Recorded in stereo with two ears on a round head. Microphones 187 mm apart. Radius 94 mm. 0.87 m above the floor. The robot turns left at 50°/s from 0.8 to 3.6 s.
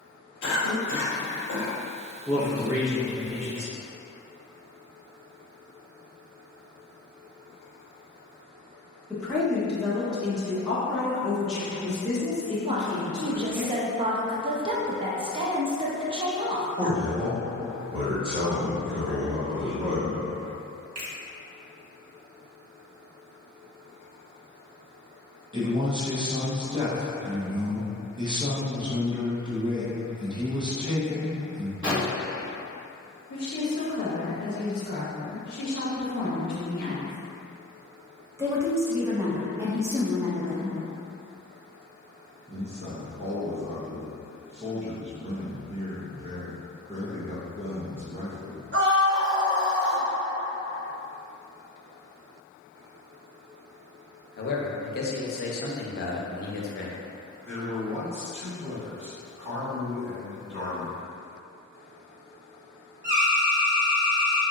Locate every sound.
0.4 s a cough: 60° left (ahead or behind), 1.5 m; by 2.8 s 5° left (ahead or behind), 1.5 m
2.3 s a man speaking: 5° left, 1.2 m; by 3.7 s 60° right, 1.2 m
9.1 s a woman speaking: 5° left (ahead or behind), 0.6 m
12.6 s a woman speaking: 25° right (ahead or behind), 0.6 m
16.8 s a man speaking: 25° right (ahead or behind), 1.7 m
20.9 s a finger snap: 80° right, 1.8 m
25.5 s a man speaking: 25° right (ahead or behind), 0.7 m
31.8 s an explosion: 15° right (ahead or behind), 1.8 m
33.3 s a woman speaking: 55° left (ahead or behind), 0.8 m
38.4 s a woman speaking: 15° right (ahead or behind), 0.6 m
42.5 s a man speaking: 30° right (ahead or behind), 1.0 m
48.7 s a scream: 55° right (ahead or behind), 1.3 m
54.4 s a man speaking: 50° left (ahead or behind), 0.7 m
57.4 s a man speaking: 30° right (ahead or behind), 1.7 m
63.0 s an alarm: 15° right (ahead or behind), 1.1 m